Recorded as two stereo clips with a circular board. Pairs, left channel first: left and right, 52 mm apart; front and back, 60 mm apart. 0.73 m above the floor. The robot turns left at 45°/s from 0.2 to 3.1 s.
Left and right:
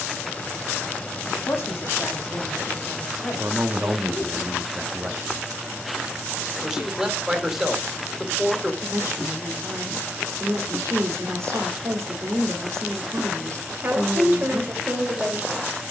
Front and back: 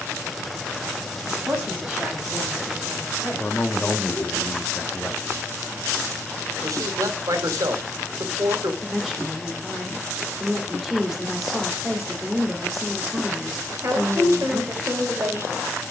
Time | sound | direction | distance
1.2 | a woman speaking | 135° left | 5.5 m
3.4 | a man speaking | 55° right | 1.2 m
6.6 | a man speaking | 170° right | 1.9 m
8.8 | a woman speaking | 95° right | 2.5 m
13.8 | a woman speaking | 140° right | 2.5 m